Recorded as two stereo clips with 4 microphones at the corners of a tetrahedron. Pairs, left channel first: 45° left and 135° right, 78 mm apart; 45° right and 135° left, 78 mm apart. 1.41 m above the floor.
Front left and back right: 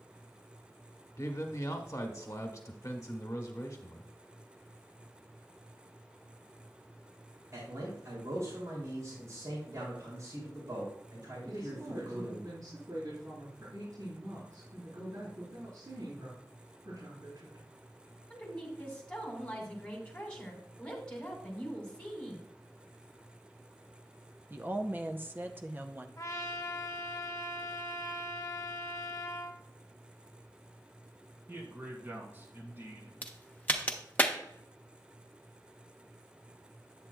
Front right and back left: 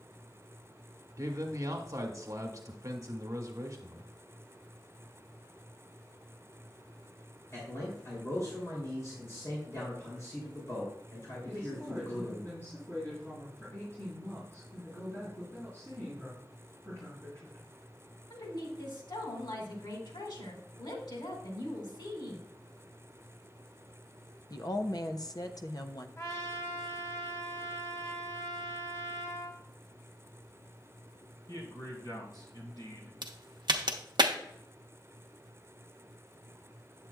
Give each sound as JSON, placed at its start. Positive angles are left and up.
{"t": 1.2, "sound": "a man speaking", "azimuth_deg": 90, "distance_m": 1.2}
{"t": 7.5, "sound": "a man speaking", "azimuth_deg": -95, "distance_m": 3.0}
{"t": 11.5, "sound": "a woman speaking", "azimuth_deg": -105, "distance_m": 4.0}
{"t": 18.3, "sound": "a woman speaking", "azimuth_deg": -30, "distance_m": 2.5}
{"t": 24.5, "sound": "a woman speaking", "azimuth_deg": -75, "distance_m": 0.7}
{"t": 26.2, "sound": "a trumpet", "azimuth_deg": 5, "distance_m": 1.2}
{"t": 31.5, "sound": "a man speaking", "azimuth_deg": -75, "distance_m": 3.0}
{"t": 33.2, "sound": "a crack", "azimuth_deg": 115, "distance_m": 0.7}